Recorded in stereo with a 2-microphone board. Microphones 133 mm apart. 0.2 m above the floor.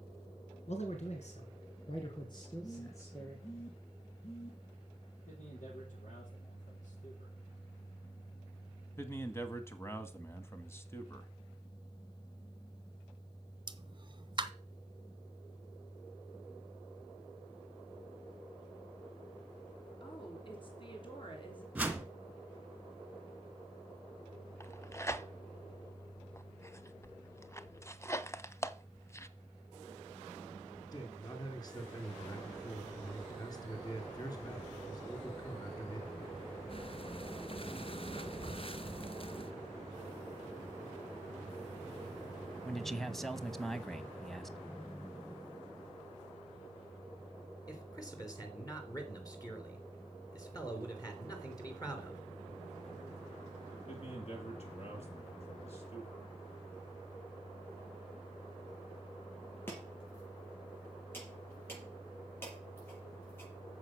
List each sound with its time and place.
0.7 s a man speaking: 55° left (ahead or behind), 1.9 m; by 3.6 s 15° left (ahead or behind), 3.5 m
2.6 s a phone buzzing: 55° left (ahead or behind), 5.5 m
5.3 s a man speaking: 70° left (ahead or behind), 7.5 m
9.0 s a man speaking: 20° left (ahead or behind), 1.3 m
13.7 s a pop: 35° right (ahead or behind), 1.0 m
20.0 s a woman speaking: 40° left (ahead or behind), 4 m
21.8 s a whoosh: 10° right (ahead or behind), 1.9 m
24.6 s tearing paper: 20° left (ahead or behind), 0.7 m
30.9 s a man speaking: 30° left (ahead or behind), 2.5 m
36.7 s breathing: 45° left (ahead or behind), 1.0 m
42.6 s a man speaking: centre (ahead or behind), 1.0 m
47.7 s a man speaking: 30° left (ahead or behind), 3.5 m
53.9 s a man speaking: 50° left (ahead or behind), 4.5 m
59.7 s chopping: 15° left (ahead or behind), 6.5 m